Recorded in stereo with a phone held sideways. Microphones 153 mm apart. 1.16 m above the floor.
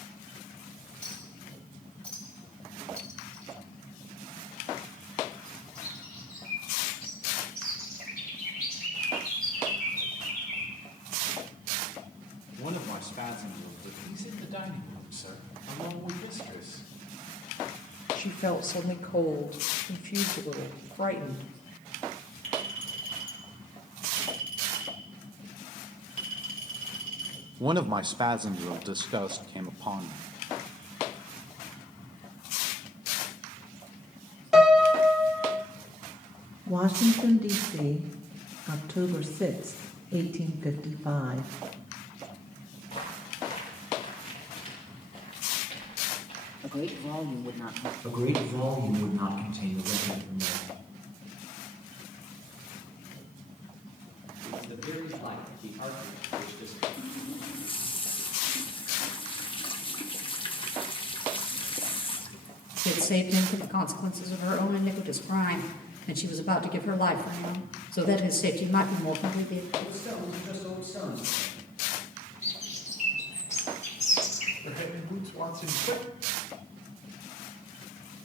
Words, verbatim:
One of my spasms will he's in the dining room, sir, along with mistress. She felt suddenly cold, confused a little, frightened. One of my spasms of disgust came upon me. Washington, D C, October sixth, eighteen fifty-five. A great volume would not contain. A great volume would not contain the record from there. It's the very light, the argument which does. She had saved him from the consequences of her own iniquitous crime, and she was about to give her life for him, so that his safety might be more completely. Old stones are just old stones. Her head and boots, Watson, quick.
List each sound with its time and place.
1.0 s a clink: 5° left (ahead or behind), 5 m
5.8 s a bird: 85° left, 6 m
12.6 s a man speaking: 75° left (ahead or behind), 4 m
14.0 s a man speaking: 65° left (ahead or behind), 4 m
18.1 s a woman speaking: 60° left (ahead or behind), 1.6 m
22.4 s a clink: 55° left (ahead or behind), 3.5 m
27.6 s a man speaking: 30° right (ahead or behind), 0.6 m
34.5 s a piano: centre (ahead or behind), 1.7 m
36.7 s a woman speaking: 15° right (ahead or behind), 1.2 m
42.8 s footsteps: 40° left (ahead or behind), 5 m
46.6 s a man speaking: 20° left (ahead or behind), 2.5 m
48.0 s a man speaking: 15° right (ahead or behind), 5.5 m
54.4 s a man speaking: 50° left (ahead or behind), 9.5 m
56.9 s a running tap: 35° left (ahead or behind), 0.9 m
62.9 s a woman speaking: 80° left, 1.7 m
69.7 s a man speaking: 10° left (ahead or behind), 7 m
72.4 s a bird: 50° left (ahead or behind), 1.5 m
74.6 s a man speaking: 65° left (ahead or behind), 4.5 m